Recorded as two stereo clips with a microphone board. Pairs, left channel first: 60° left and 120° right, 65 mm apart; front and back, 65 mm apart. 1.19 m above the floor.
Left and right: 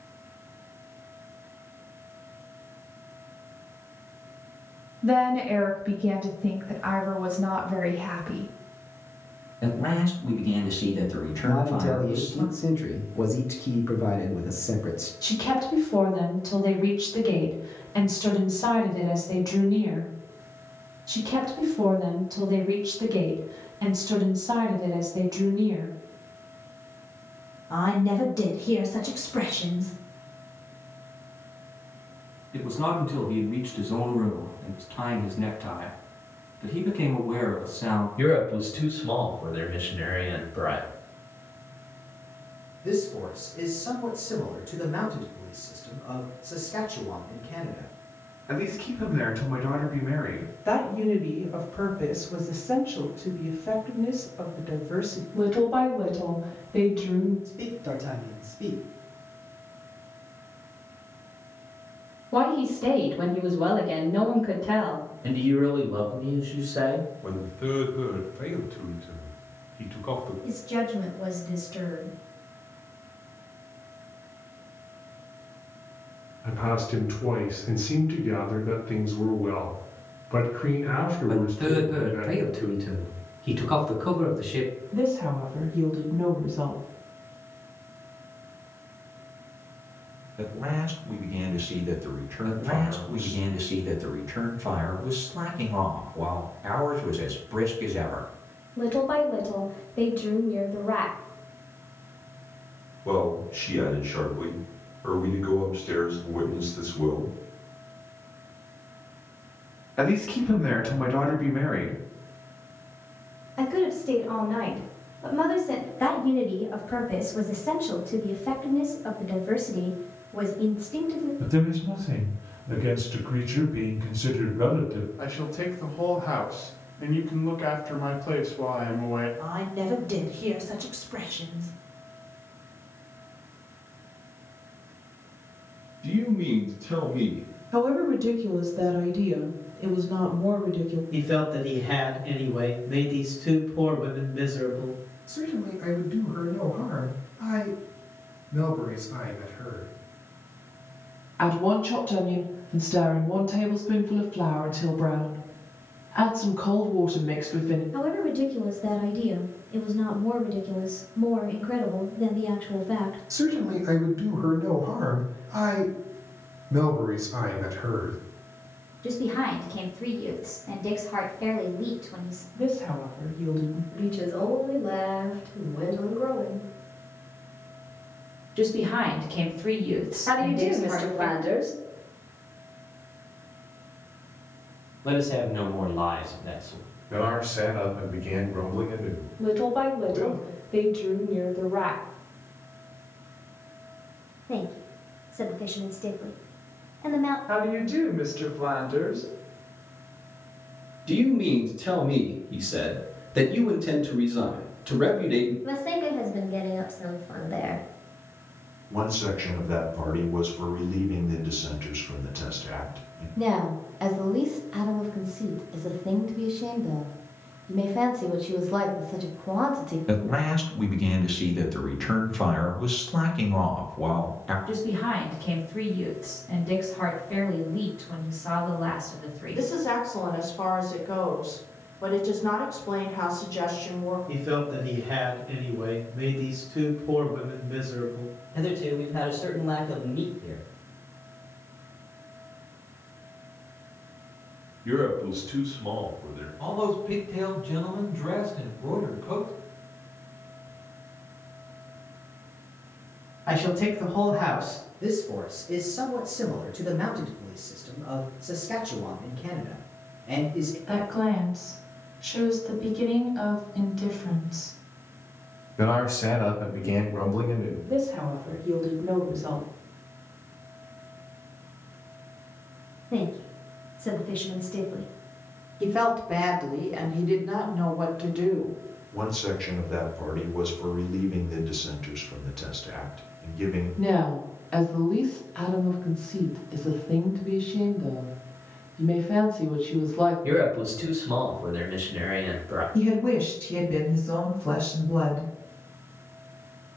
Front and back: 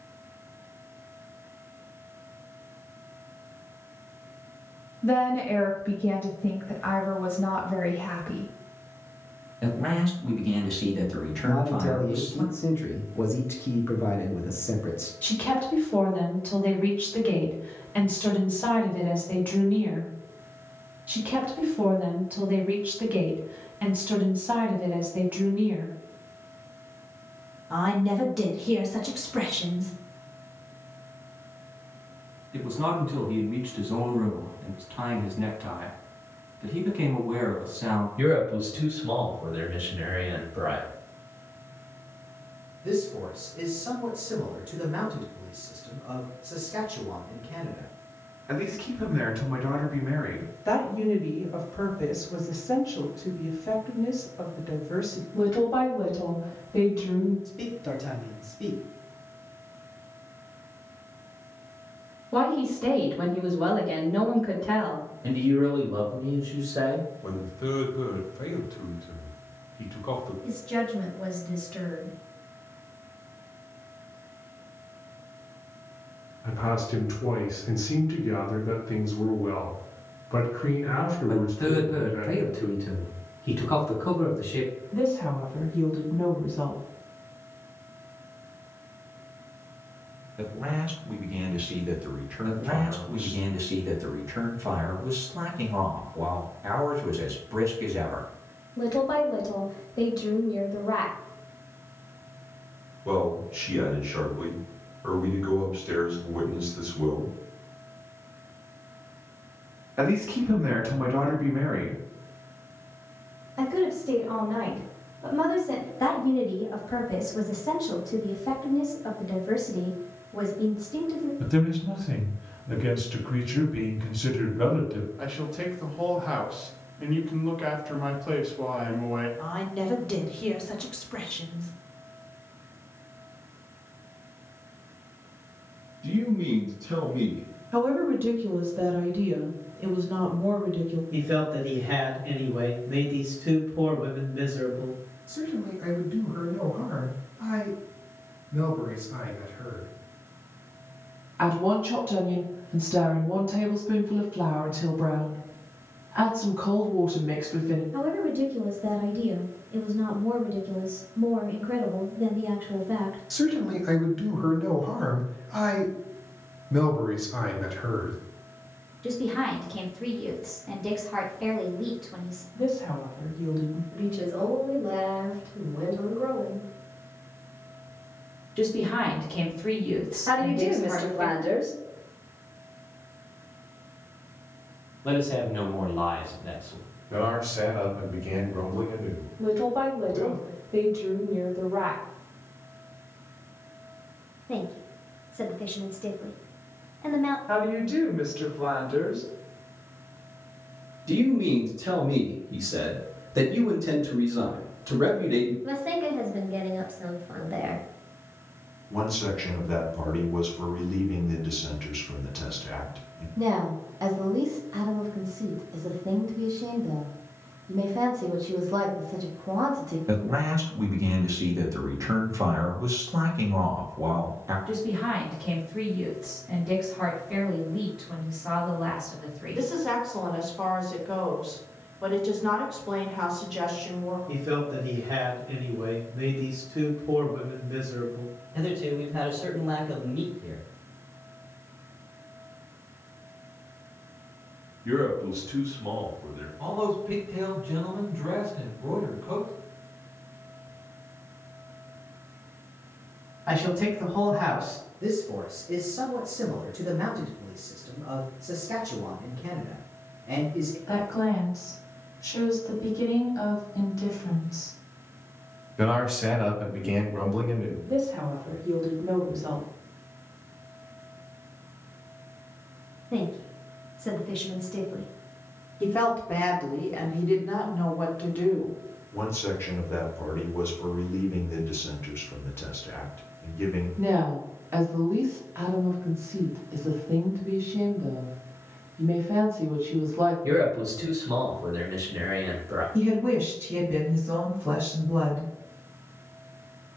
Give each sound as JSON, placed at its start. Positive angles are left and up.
{"t": 5.0, "sound": "a woman speaking", "azimuth_deg": -55, "distance_m": 0.9}
{"t": 9.6, "sound": "a man speaking", "azimuth_deg": 85, "distance_m": 1.0}
{"t": 11.4, "sound": "a man speaking", "azimuth_deg": 35, "distance_m": 0.5}
{"t": 15.2, "sound": "a woman speaking", "azimuth_deg": 65, "distance_m": 0.9}
{"t": 21.1, "sound": "a woman speaking", "azimuth_deg": -115, "distance_m": 0.6}
{"t": 27.7, "sound": "a woman speaking", "azimuth_deg": 90, "distance_m": 1.0}
{"t": 32.5, "sound": "a man speaking", "azimuth_deg": 115, "distance_m": 1.4}
{"t": 38.2, "sound": "a man speaking", "azimuth_deg": 120, "distance_m": 1.3}
{"t": 42.8, "sound": "a man speaking", "azimuth_deg": 110, "distance_m": 1.3}
{"t": 48.5, "sound": "a man speaking", "azimuth_deg": 105, "distance_m": 1.2}
{"t": 50.6, "sound": "a woman speaking", "azimuth_deg": 15, "distance_m": 0.9}
{"t": 55.3, "sound": "a woman speaking", "azimuth_deg": -20, "distance_m": 0.8}
{"t": 57.5, "sound": "a man speaking", "azimuth_deg": -85, "distance_m": 0.8}
{"t": 62.3, "sound": "a woman speaking", "azimuth_deg": 80, "distance_m": 0.9}
{"t": 65.2, "sound": "a man speaking", "azimuth_deg": -150, "distance_m": 0.7}
{"t": 67.2, "sound": "a man speaking", "azimuth_deg": 0, "distance_m": 0.6}
{"t": 70.4, "sound": "a woman speaking", "azimuth_deg": 75, "distance_m": 1.0}
{"t": 76.4, "sound": "a man speaking", "azimuth_deg": 5, "distance_m": 0.5}
{"t": 81.3, "sound": "a man speaking", "azimuth_deg": -35, "distance_m": 0.9}
{"t": 84.9, "sound": "a woman speaking", "azimuth_deg": -60, "distance_m": 0.9}
{"t": 90.4, "sound": "a man speaking", "azimuth_deg": -125, "distance_m": 0.6}
{"t": 92.4, "sound": "a man speaking", "azimuth_deg": -145, "distance_m": 0.8}
{"t": 98.8, "sound": "a woman speaking", "azimuth_deg": 0, "distance_m": 0.7}
{"t": 103.0, "sound": "a man speaking", "azimuth_deg": 110, "distance_m": 1.2}
{"t": 110.0, "sound": "a man speaking", "azimuth_deg": 130, "distance_m": 0.7}
{"t": 113.6, "sound": "a woman speaking", "azimuth_deg": 140, "distance_m": 0.9}
{"t": 116.0, "sound": "a woman speaking", "azimuth_deg": 10, "distance_m": 0.8}
{"t": 121.4, "sound": "a man speaking", "azimuth_deg": -90, "distance_m": 0.7}
{"t": 125.2, "sound": "a man speaking", "azimuth_deg": 95, "distance_m": 0.6}
{"t": 129.4, "sound": "a woman speaking", "azimuth_deg": -80, "distance_m": 0.5}
{"t": 136.0, "sound": "a man speaking", "azimuth_deg": -170, "distance_m": 1.2}
{"t": 137.7, "sound": "a woman speaking", "azimuth_deg": -125, "distance_m": 0.6}
{"t": 141.1, "sound": "a man speaking", "azimuth_deg": 150, "distance_m": 0.7}
{"t": 145.3, "sound": "a man speaking", "azimuth_deg": 120, "distance_m": 1.5}
{"t": 151.4, "sound": "a woman speaking", "azimuth_deg": 120, "distance_m": 1.4}
{"t": 157.9, "sound": "a woman speaking", "azimuth_deg": 125, "distance_m": 0.7}
{"t": 163.3, "sound": "a man speaking", "azimuth_deg": -90, "distance_m": 0.7}
{"t": 169.0, "sound": "a woman speaking", "azimuth_deg": 90, "distance_m": 1.1}
{"t": 172.6, "sound": "a woman speaking", "azimuth_deg": -5, "distance_m": 0.7}
{"t": 173.9, "sound": "a woman speaking", "azimuth_deg": 115, "distance_m": 1.3}
{"t": 178.6, "sound": "a woman speaking", "azimuth_deg": -65, "distance_m": 0.6}
{"t": 180.3, "sound": "a woman speaking", "azimuth_deg": -150, "distance_m": 0.7}
{"t": 185.0, "sound": "a man speaking", "azimuth_deg": 55, "distance_m": 0.8}
{"t": 187.1, "sound": "a man speaking", "azimuth_deg": -165, "distance_m": 0.9}
{"t": 189.4, "sound": "a woman speaking", "azimuth_deg": 140, "distance_m": 0.9}
{"t": 194.5, "sound": "a woman speaking", "azimuth_deg": 45, "distance_m": 0.5}
{"t": 197.5, "sound": "a woman speaking", "azimuth_deg": -95, "distance_m": 0.8}
{"t": 201.1, "sound": "a man speaking", "azimuth_deg": 165, "distance_m": 1.1}
{"t": 205.6, "sound": "a woman speaking", "azimuth_deg": 120, "distance_m": 0.7}
{"t": 208.9, "sound": "a man speaking", "azimuth_deg": -85, "distance_m": 0.9}
{"t": 213.4, "sound": "a woman speaking", "azimuth_deg": 160, "distance_m": 0.5}
{"t": 220.1, "sound": "a man speaking", "azimuth_deg": 145, "distance_m": 0.6}
{"t": 224.7, "sound": "a woman speaking", "azimuth_deg": 105, "distance_m": 0.9}
{"t": 229.6, "sound": "a woman speaking", "azimuth_deg": 95, "distance_m": 0.9}
{"t": 234.3, "sound": "a man speaking", "azimuth_deg": -170, "distance_m": 0.6}
{"t": 238.5, "sound": "a man speaking", "azimuth_deg": 115, "distance_m": 1.2}
{"t": 244.8, "sound": "a man speaking", "azimuth_deg": -145, "distance_m": 0.8}
{"t": 246.6, "sound": "a man speaking", "azimuth_deg": 125, "distance_m": 1.3}
{"t": 253.5, "sound": "a man speaking", "azimuth_deg": 110, "distance_m": 1.2}
{"t": 255.0, "sound": "a man speaking", "azimuth_deg": 165, "distance_m": 0.6}
{"t": 260.9, "sound": "a woman speaking", "azimuth_deg": -30, "distance_m": 0.8}
{"t": 265.8, "sound": "a man speaking", "azimuth_deg": 95, "distance_m": 0.7}
{"t": 267.9, "sound": "a woman speaking", "azimuth_deg": -155, "distance_m": 0.8}
{"t": 273.1, "sound": "a woman speaking", "azimuth_deg": 65, "distance_m": 0.5}
{"t": 275.8, "sound": "a woman speaking", "azimuth_deg": -55, "distance_m": 0.6}
{"t": 279.1, "sound": "a man speaking", "azimuth_deg": -20, "distance_m": 0.7}
{"t": 284.0, "sound": "a woman speaking", "azimuth_deg": 130, "distance_m": 0.7}
{"t": 290.4, "sound": "a man speaking", "azimuth_deg": -160, "distance_m": 1.1}
{"t": 292.9, "sound": "a woman speaking", "azimuth_deg": 110, "distance_m": 1.3}